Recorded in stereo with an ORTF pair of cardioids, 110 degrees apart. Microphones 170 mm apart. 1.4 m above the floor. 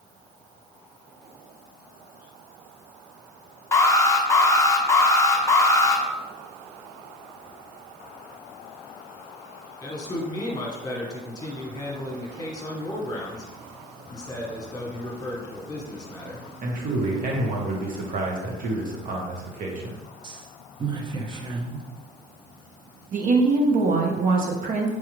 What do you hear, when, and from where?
3.7 s an alarm: 20° left, 0.6 m
9.8 s a man speaking: 25° left, 1.3 m
16.6 s a man speaking: 55° right, 1.0 m
20.2 s a woman speaking: 30° right, 0.7 m
23.1 s a woman speaking: 50° right, 0.9 m